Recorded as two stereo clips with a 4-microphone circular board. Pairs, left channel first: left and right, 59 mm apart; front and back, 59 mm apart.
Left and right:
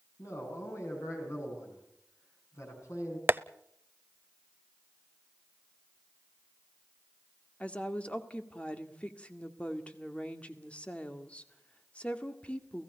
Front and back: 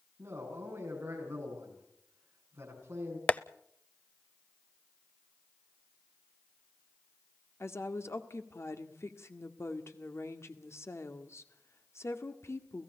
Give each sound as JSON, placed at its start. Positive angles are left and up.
{"t": 0.2, "sound": "a man speaking", "azimuth_deg": 130, "distance_m": 7.5}
{"t": 3.3, "sound": "tapping", "azimuth_deg": -60, "distance_m": 0.5}
{"t": 7.6, "sound": "a woman speaking", "azimuth_deg": 25, "distance_m": 1.8}